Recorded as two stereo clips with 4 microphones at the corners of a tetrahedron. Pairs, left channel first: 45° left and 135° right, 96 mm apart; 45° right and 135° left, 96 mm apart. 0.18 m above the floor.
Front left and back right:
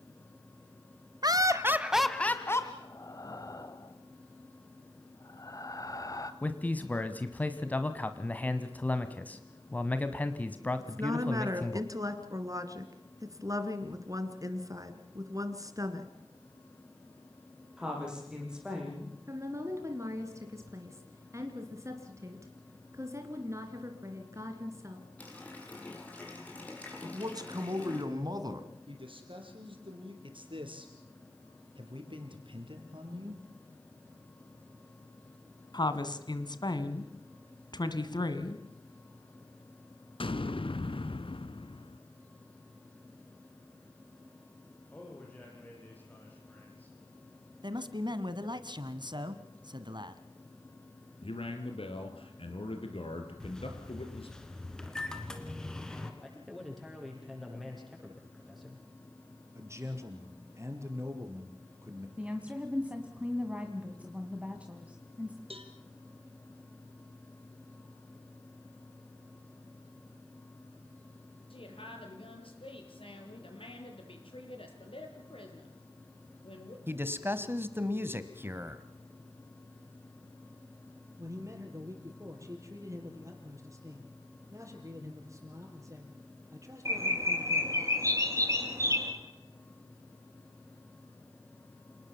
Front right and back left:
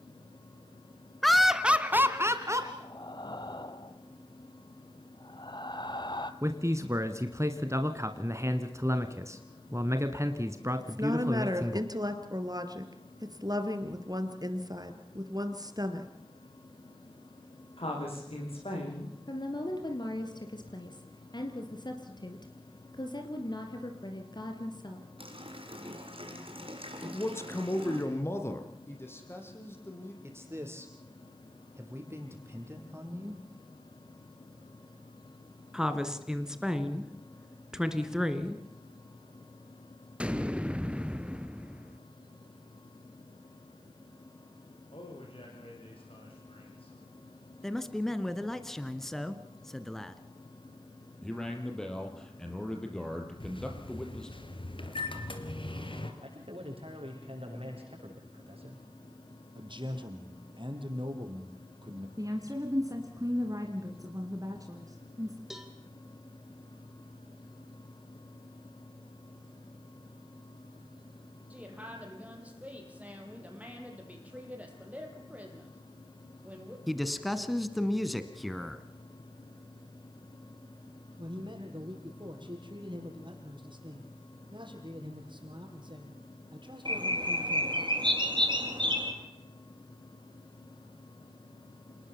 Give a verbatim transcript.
With these words, he placed the double cup in the hands of Telemachus, while Megapenthes brought the it's beautiful mixing bowl. It's not a matter of intellect or logic. It's loving with one's inside, with one's stomach. Harvest in Spain. From the moment when Marius took his place, and was the substitute, Cosette would not have regretted God himself. What's come over your mother? He discusses the... It's this. Have we been dependent on you? Harvest in Spain, twenty-three. Oh, ejaculate the astonished prince. They must be men where the lights shine, so, said the lad. He rang the bell and ordered the guard to conduct the witness. I think that would entirely depend on the man's temperament, Professor. A gentleman and a nobleman could make... The youngster had been sent to clean the riding boots of one of the bachelors. She had hardly begun to speak. Saint-Louis demanded to be treated as political prisoner. When he discusses the music cure. When he met her the week before, she had treated him with the utmost esteem. Now she greeted him with a smile and said, I trust you have everything to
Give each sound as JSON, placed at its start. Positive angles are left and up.
{"t": 1.2, "sound": "laughter", "azimuth_deg": -135, "distance_m": 1.4}
{"t": 2.8, "sound": "breathing", "azimuth_deg": -10, "distance_m": 1.2}
{"t": 6.4, "sound": "a man speaking", "azimuth_deg": 105, "distance_m": 1.2}
{"t": 10.8, "sound": "a woman speaking", "azimuth_deg": 175, "distance_m": 2.5}
{"t": 17.8, "sound": "a woman speaking", "azimuth_deg": -55, "distance_m": 8.5}
{"t": 19.3, "sound": "a woman speaking", "azimuth_deg": -80, "distance_m": 3.0}
{"t": 25.2, "sound": "a running tap", "azimuth_deg": 120, "distance_m": 4.5}
{"t": 27.0, "sound": "a man speaking", "azimuth_deg": -100, "distance_m": 2.5}
{"t": 28.9, "sound": "a man speaking", "azimuth_deg": -110, "distance_m": 5.5}
{"t": 30.2, "sound": "a man speaking", "azimuth_deg": -160, "distance_m": 4.5}
{"t": 35.7, "sound": "a woman speaking", "azimuth_deg": 55, "distance_m": 2.0}
{"t": 40.2, "sound": "an explosion", "azimuth_deg": 60, "distance_m": 0.8}
{"t": 44.9, "sound": "a man speaking", "azimuth_deg": -30, "distance_m": 7.0}
{"t": 47.6, "sound": "a man speaking", "azimuth_deg": -130, "distance_m": 1.6}
{"t": 51.2, "sound": "a man speaking", "azimuth_deg": 40, "distance_m": 4.5}
{"t": 53.4, "sound": "a microwave", "azimuth_deg": -40, "distance_m": 2.5}
{"t": 56.2, "sound": "a man speaking", "azimuth_deg": 135, "distance_m": 7.0}
{"t": 59.5, "sound": "a man speaking", "azimuth_deg": 165, "distance_m": 4.0}
{"t": 62.2, "sound": "a woman speaking", "azimuth_deg": 155, "distance_m": 1.9}
{"t": 65.5, "sound": "a cowbell", "azimuth_deg": -140, "distance_m": 2.5}
{"t": 71.5, "sound": "a woman speaking", "azimuth_deg": 60, "distance_m": 6.0}
{"t": 76.9, "sound": "a man speaking", "azimuth_deg": -135, "distance_m": 1.4}
{"t": 81.2, "sound": "a man speaking", "azimuth_deg": 165, "distance_m": 5.5}
{"t": 86.8, "sound": "a bird", "azimuth_deg": 165, "distance_m": 6.0}